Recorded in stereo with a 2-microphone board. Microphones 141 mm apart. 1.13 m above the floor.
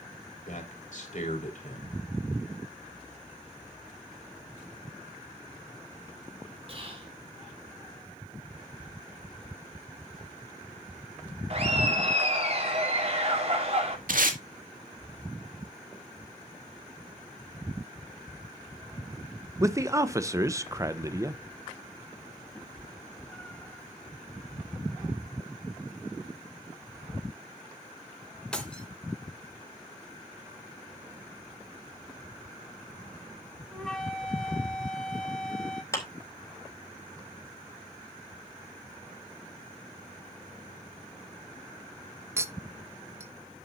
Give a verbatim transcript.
Beth stared at him. With the officers, cried Lydia.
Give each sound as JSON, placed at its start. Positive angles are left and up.
{"t": 0.5, "sound": "a man speaking", "side_deg": 65, "distance_m": 3.5}
{"t": 6.7, "sound": "whispering", "side_deg": -45, "distance_m": 4.0}
{"t": 11.5, "sound": "laughter", "side_deg": -50, "distance_m": 3.0}
{"t": 14.1, "sound": "tape being pulled", "side_deg": -75, "distance_m": 1.9}
{"t": 19.6, "sound": "a man speaking", "side_deg": -20, "distance_m": 0.8}
{"t": 22.6, "sound": "a cat meowing", "side_deg": 10, "distance_m": 0.8}
{"t": 28.5, "sound": "breaking glass", "side_deg": 5, "distance_m": 3.0}
{"t": 33.7, "sound": "a flute", "side_deg": 5, "distance_m": 1.9}
{"t": 35.9, "sound": "a clap", "side_deg": 20, "distance_m": 3.5}
{"t": 42.4, "sound": "a clink", "side_deg": -20, "distance_m": 0.6}